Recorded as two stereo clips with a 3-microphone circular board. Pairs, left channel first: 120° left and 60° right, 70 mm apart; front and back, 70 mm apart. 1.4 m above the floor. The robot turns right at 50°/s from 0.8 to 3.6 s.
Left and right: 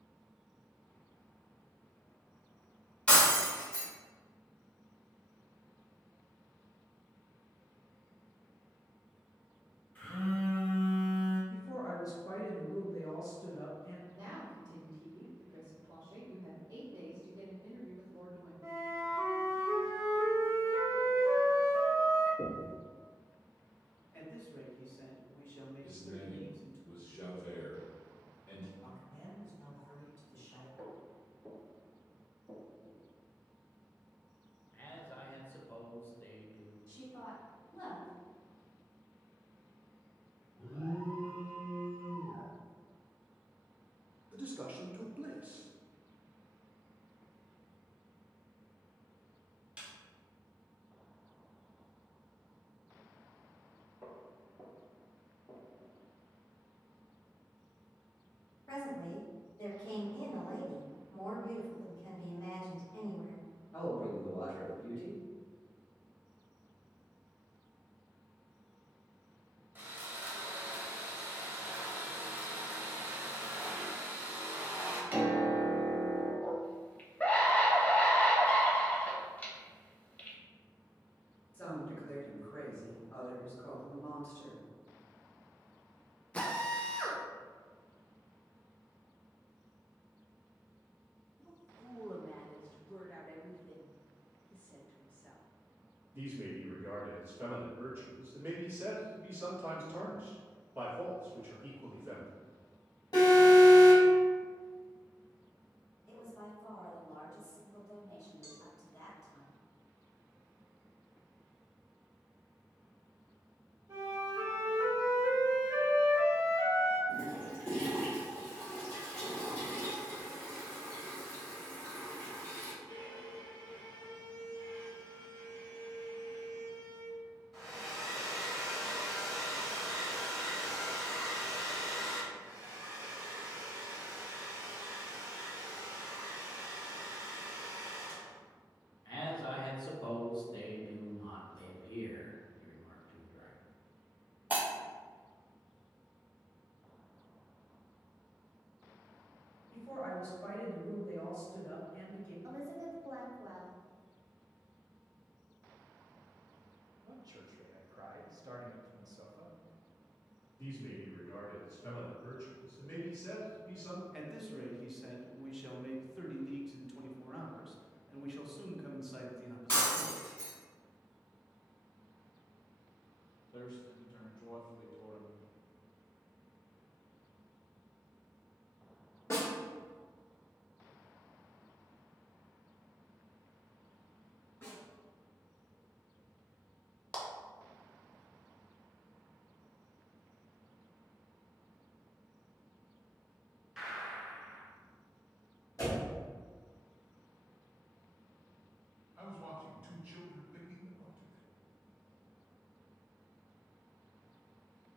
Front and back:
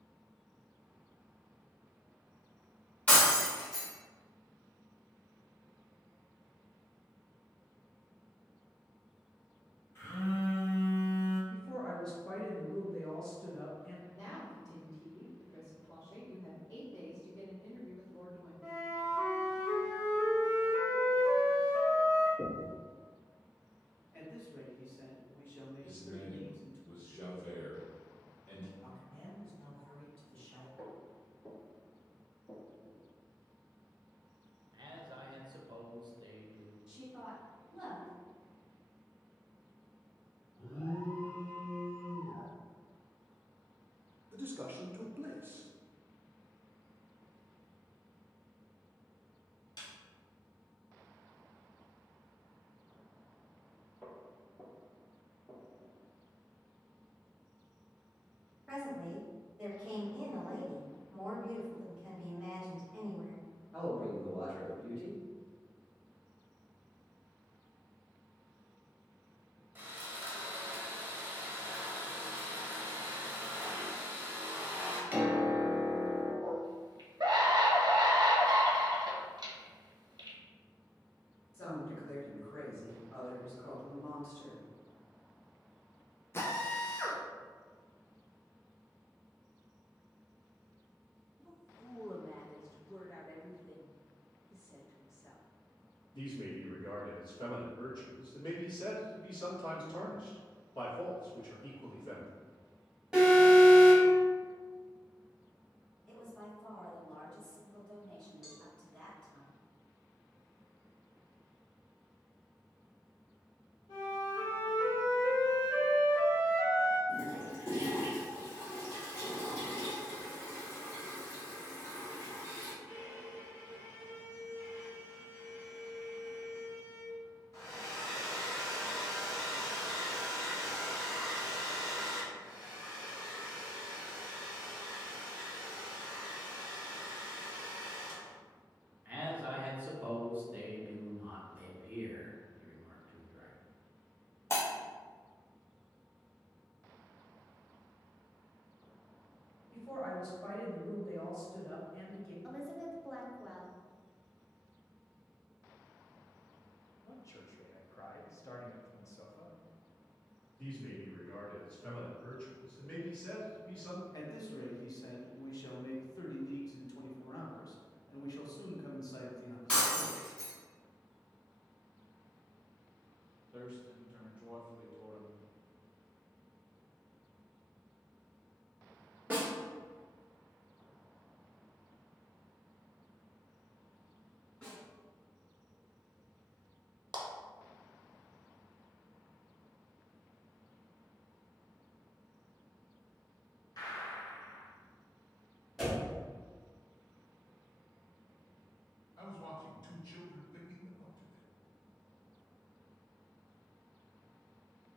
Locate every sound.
3.1 s breaking glass: 55° left, 1.2 m; by 3.9 s 80° left, 1.2 m
9.9 s a phone buzzing: 55° left, 1.1 m
11.5 s a woman speaking: 80° left, 0.7 m
14.1 s a woman speaking: 40° right, 1.1 m
18.6 s a flute: 100° right, 0.8 m
22.4 s knocking: 135° right, 0.5 m
24.1 s a man speaking: 60° left, 1.2 m
25.8 s a man speaking: 65° left, 1.7 m
28.8 s a man speaking: 70° left, 2.0 m
30.8 s footsteps: 125° right, 1.4 m; by 33.0 s 15° left, 2 m
34.7 s a man speaking: straight behind, 0.6 m
36.9 s a woman speaking: 90° left, 1.3 m
40.6 s an alarm: 55° left, 1.2 m
44.3 s a man speaking: 125° right, 0.5 m
49.8 s a snare drum: 15° left, 0.8 m
54.0 s footsteps: 50° right, 1.6 m; by 56.0 s 80° left, 2.0 m
58.7 s a woman speaking: 90° left, 1.3 m
63.7 s a man speaking: 75° left, 1.1 m
69.8 s sawing: 120° right, 0.7 m
75.1 s a piano: 115° right, 0.7 m
76.4 s a scream: 175° right, 0.7 m
81.5 s a woman speaking: 55° left, 1.8 m
86.3 s a drill: 50° left, 0.6 m
91.4 s a woman speaking: 50° left, 1.2 m
96.1 s a man speaking: straight ahead, 1.5 m
103.1 s an alarm: 100° left, 1.2 m
106.1 s a woman speaking: 75° left, 1.8 m
108.4 s a cowbell: 95° right, 0.9 m
113.9 s a flute: 20° right, 1.5 m
117.1 s a toilet flushing: 55° left, 1.5 m
122.9 s a violin: 115° left, 0.9 m
127.5 s a hair dryer: 30° left, 1.7 m
132.3 s a hair dryer: 10° right, 1.9 m
139.1 s a man speaking: 115° left, 0.9 m
144.5 s breaking glass: 10° right, 0.7 m
149.7 s a woman speaking: 60° left, 1.8 m
152.4 s a woman speaking: 90° right, 0.6 m
157.0 s a man speaking: 45° right, 0.6 m
160.6 s a man speaking: 70° left, 1.9 m
164.1 s a man speaking: 25° left, 0.6 m
169.7 s breaking glass: 70° left, 1.9 m
173.5 s a man speaking: 105° left, 1.0 m
179.3 s a snare drum: 130° left, 1.1 m
184.6 s a snare drum: 70° left, 2.0 m
187.1 s a clap: 165° right, 0.6 m
193.8 s a gunshot: 25° left, 0.8 m
195.8 s a door slam: 95° left, 1.1 m
199.2 s a man speaking: 10° left, 1.8 m